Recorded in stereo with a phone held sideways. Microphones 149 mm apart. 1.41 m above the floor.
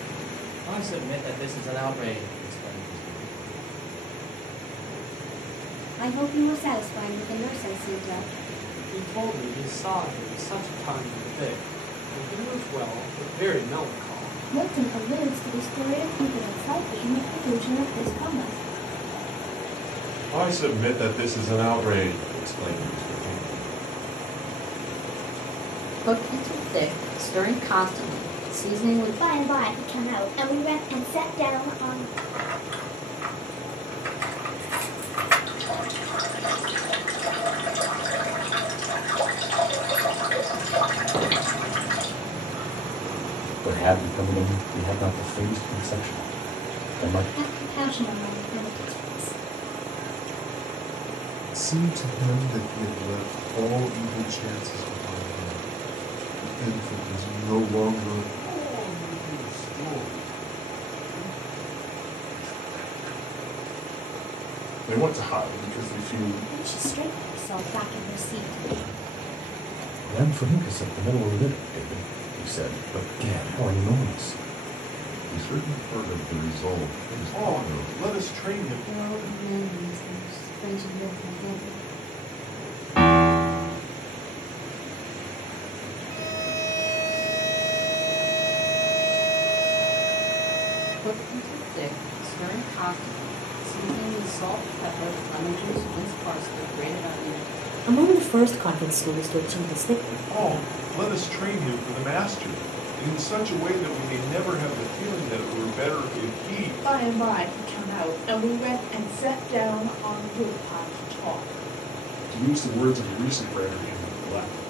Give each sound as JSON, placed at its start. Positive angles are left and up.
{"t": 0.7, "sound": "a man speaking", "side_deg": -35, "distance_m": 1.2}
{"t": 6.0, "sound": "a woman speaking", "side_deg": 70, "distance_m": 0.7}
{"t": 8.9, "sound": "a man speaking", "side_deg": -20, "distance_m": 0.8}
{"t": 14.5, "sound": "a woman speaking", "side_deg": 55, "distance_m": 0.7}
{"t": 20.3, "sound": "a man speaking", "side_deg": -20, "distance_m": 1.2}
{"t": 26.1, "sound": "a woman speaking", "side_deg": -25, "distance_m": 0.8}
{"t": 29.2, "sound": "a woman speaking", "side_deg": 50, "distance_m": 0.7}
{"t": 32.2, "sound": "keys jangling", "side_deg": -15, "distance_m": 0.6}
{"t": 35.5, "sound": "a running tap", "side_deg": 55, "distance_m": 0.8}
{"t": 41.1, "sound": "breathing", "side_deg": -35, "distance_m": 1.1}
{"t": 43.6, "sound": "a man speaking", "side_deg": 45, "distance_m": 1.1}
{"t": 47.4, "sound": "a woman speaking", "side_deg": 40, "distance_m": 1.1}
{"t": 51.5, "sound": "a man speaking", "side_deg": -20, "distance_m": 0.6}
{"t": 58.3, "sound": "a man speaking", "side_deg": 35, "distance_m": 1.2}
{"t": 64.9, "sound": "a man speaking", "side_deg": 45, "distance_m": 1.1}
{"t": 66.5, "sound": "a woman speaking", "side_deg": 55, "distance_m": 0.7}
{"t": 70.0, "sound": "a man speaking", "side_deg": -30, "distance_m": 0.5}
{"t": 75.3, "sound": "a man speaking", "side_deg": 35, "distance_m": 1.3}
{"t": 77.1, "sound": "a man speaking", "side_deg": 15, "distance_m": 1.3}
{"t": 78.9, "sound": "a woman speaking", "side_deg": 75, "distance_m": 1.0}
{"t": 83.0, "sound": "a piano", "side_deg": 0, "distance_m": 1.3}
{"t": 86.1, "sound": "a violin", "side_deg": 25, "distance_m": 1.6}
{"t": 91.0, "sound": "a woman speaking", "side_deg": 60, "distance_m": 0.5}
{"t": 97.9, "sound": "a woman speaking", "side_deg": -50, "distance_m": 0.5}
{"t": 100.0, "sound": "a man speaking", "side_deg": -5, "distance_m": 1.1}
{"t": 106.8, "sound": "a woman speaking", "side_deg": 60, "distance_m": 0.9}
{"t": 112.3, "sound": "a man speaking", "side_deg": 50, "distance_m": 1.0}